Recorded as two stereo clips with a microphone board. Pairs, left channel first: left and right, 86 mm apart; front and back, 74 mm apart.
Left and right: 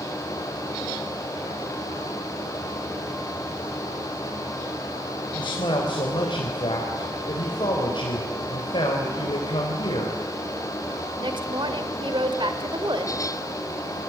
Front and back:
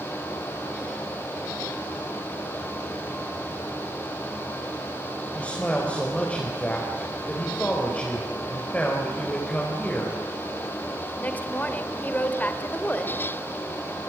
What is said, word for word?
He smiled so much, in fact, that he followed you and found that you had come here. Next morning, he rode back to the wood.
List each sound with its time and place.
5.3 s a man speaking: 70° left, 4 m
11.2 s a woman speaking: 70° right, 2 m